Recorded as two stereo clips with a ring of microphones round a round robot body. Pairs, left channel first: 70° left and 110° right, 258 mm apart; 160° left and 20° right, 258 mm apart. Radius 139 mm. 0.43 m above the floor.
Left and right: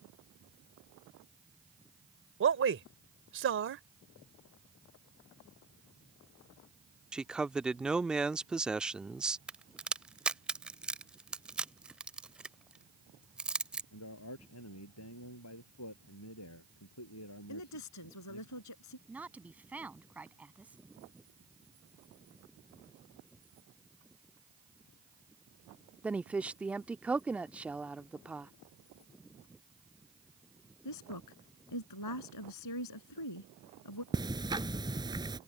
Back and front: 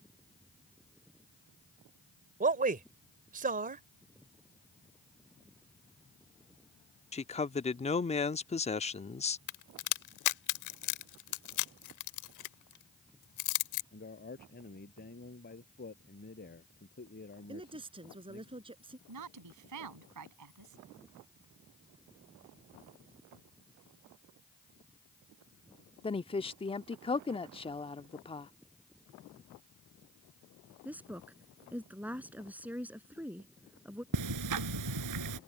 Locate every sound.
2.4 s a man speaking: 80° right
7.1 s a man speaking: 165° left
9.5 s a crack: 160° left
13.9 s a man speaking: 100° left
17.5 s a woman speaking: 50° left
19.1 s a woman speaking: 30° right
26.0 s a woman speaking: 170° left
30.9 s a woman speaking: 60° left
34.1 s ticking: 35° right